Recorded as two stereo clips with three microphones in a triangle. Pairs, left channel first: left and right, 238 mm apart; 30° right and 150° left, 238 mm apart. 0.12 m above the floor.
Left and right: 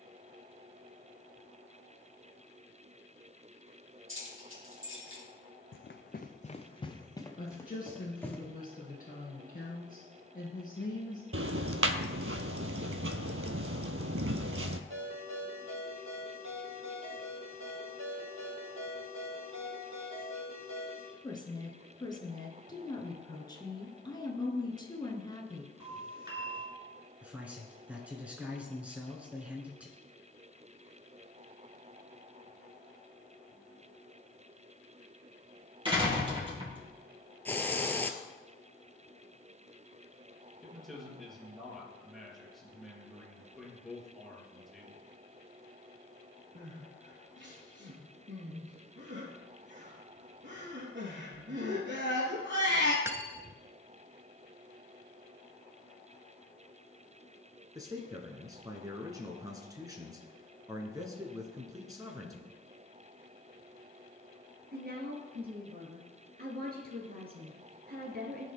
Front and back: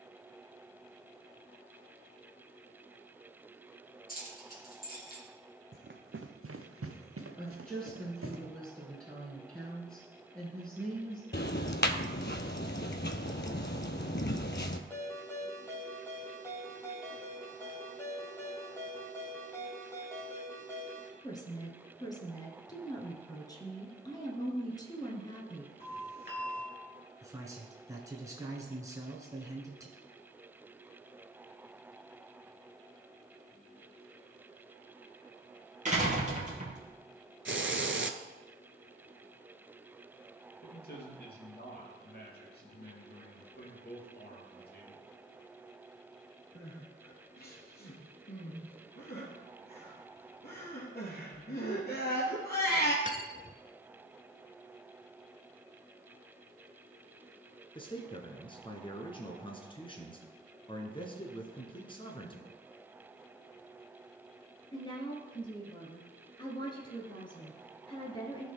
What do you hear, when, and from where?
4.1 s keys jangling: 75° right, 3 m
5.7 s running footsteps: 105° left, 0.5 m; by 8.4 s 175° left, 2.0 m
7.4 s a woman speaking: 55° left, 1.8 m
11.3 s ticking: 70° right, 0.6 m
14.9 s a ringtone: 110° right, 2.5 m
21.2 s a woman speaking: 30° left, 1.4 m
25.8 s a doorbell: 35° right, 2.5 m
27.2 s a man speaking: 160° right, 1.3 m
35.9 s a door slam: 155° right, 2.5 m
37.5 s a hiss: 170° left, 0.6 m
40.6 s a man speaking: straight ahead, 2.5 m
46.5 s crying: 70° right, 3 m
53.0 s cutlery clinking: 20° right, 0.7 m
57.8 s a man speaking: 45° right, 1.3 m
64.7 s a woman speaking: 90° right, 1.5 m